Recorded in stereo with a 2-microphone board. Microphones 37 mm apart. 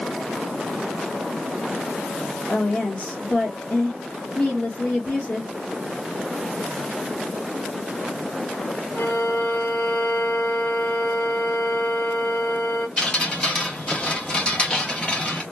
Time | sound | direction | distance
2.5 | a woman speaking | 45° left (ahead or behind) | 1.0 m
8.9 | a violin | 75° left (ahead or behind) | 1.6 m
13.0 | dripping | 30° left (ahead or behind) | 0.8 m